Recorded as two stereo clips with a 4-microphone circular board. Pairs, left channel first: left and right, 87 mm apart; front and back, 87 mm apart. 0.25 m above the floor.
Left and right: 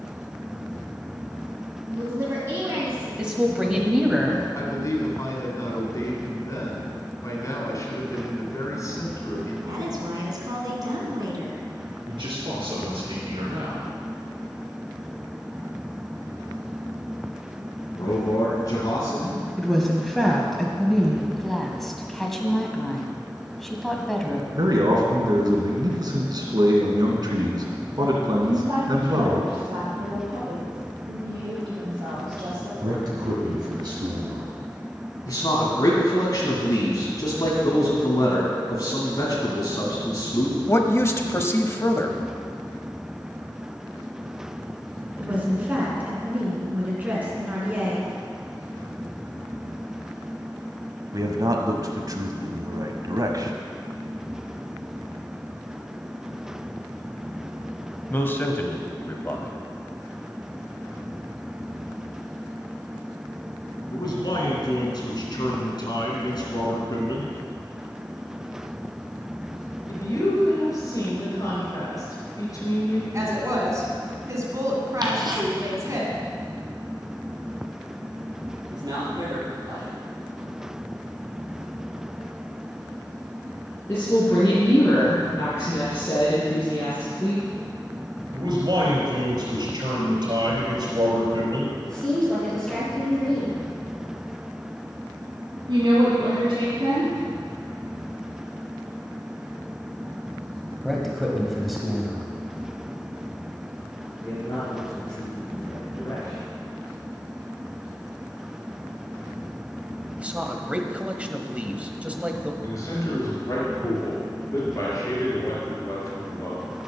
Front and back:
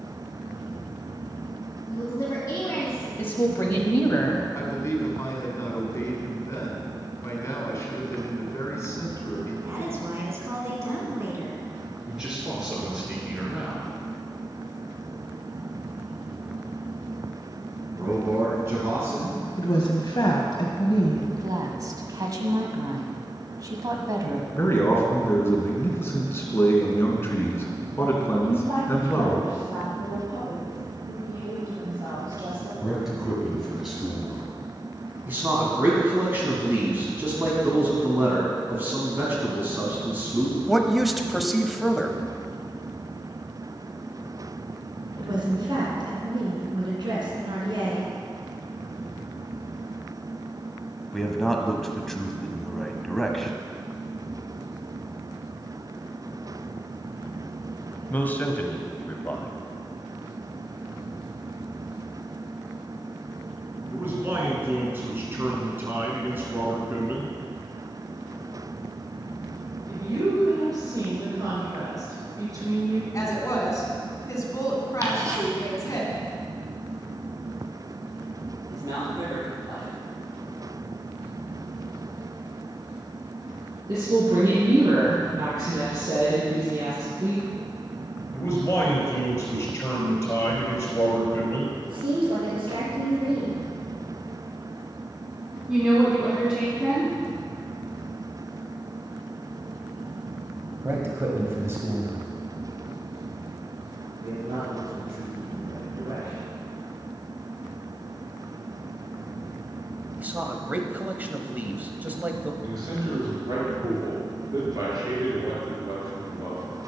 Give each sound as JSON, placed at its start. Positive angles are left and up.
{"t": 1.9, "sound": "a woman speaking", "azimuth_deg": -45, "distance_m": 2.5}
{"t": 3.2, "sound": "a woman speaking", "azimuth_deg": -25, "distance_m": 1.1}
{"t": 4.5, "sound": "a man speaking", "azimuth_deg": 50, "distance_m": 2.5}
{"t": 9.6, "sound": "a woman speaking", "azimuth_deg": -125, "distance_m": 3.0}
{"t": 12.1, "sound": "a man speaking", "azimuth_deg": -100, "distance_m": 4.0}
{"t": 17.9, "sound": "a man speaking", "azimuth_deg": 125, "distance_m": 2.5}
{"t": 19.6, "sound": "a woman speaking", "azimuth_deg": 0, "distance_m": 1.3}
{"t": 21.3, "sound": "a woman speaking", "azimuth_deg": 175, "distance_m": 1.7}
{"t": 24.6, "sound": "a man speaking", "azimuth_deg": -60, "distance_m": 2.5}
{"t": 28.4, "sound": "a woman speaking", "azimuth_deg": -145, "distance_m": 5.0}
{"t": 32.8, "sound": "a man speaking", "azimuth_deg": -95, "distance_m": 2.0}
{"t": 35.3, "sound": "a man speaking", "azimuth_deg": 120, "distance_m": 2.5}
{"t": 40.7, "sound": "a woman speaking", "azimuth_deg": 90, "distance_m": 1.0}
{"t": 45.2, "sound": "a woman speaking", "azimuth_deg": -160, "distance_m": 3.0}
{"t": 51.1, "sound": "a man speaking", "azimuth_deg": -85, "distance_m": 1.3}
{"t": 58.1, "sound": "a man speaking", "azimuth_deg": 50, "distance_m": 1.2}
{"t": 63.9, "sound": "a man speaking", "azimuth_deg": 115, "distance_m": 3.0}
{"t": 69.9, "sound": "a woman speaking", "azimuth_deg": 135, "distance_m": 5.0}
{"t": 73.1, "sound": "a woman speaking", "azimuth_deg": -45, "distance_m": 2.5}
{"t": 75.0, "sound": "ticking", "azimuth_deg": -125, "distance_m": 2.0}
{"t": 78.7, "sound": "a man speaking", "azimuth_deg": -135, "distance_m": 5.0}
{"t": 83.9, "sound": "a woman speaking", "azimuth_deg": 145, "distance_m": 3.0}
{"t": 88.3, "sound": "a man speaking", "azimuth_deg": -65, "distance_m": 4.5}
{"t": 91.8, "sound": "a woman speaking", "azimuth_deg": 175, "distance_m": 4.5}
{"t": 95.7, "sound": "a woman speaking", "azimuth_deg": -105, "distance_m": 3.0}
{"t": 100.8, "sound": "a man speaking", "azimuth_deg": 180, "distance_m": 1.2}
{"t": 104.2, "sound": "a man speaking", "azimuth_deg": 150, "distance_m": 4.0}
{"t": 110.2, "sound": "a man speaking", "azimuth_deg": -140, "distance_m": 0.9}
{"t": 112.6, "sound": "a man speaking", "azimuth_deg": 140, "distance_m": 5.0}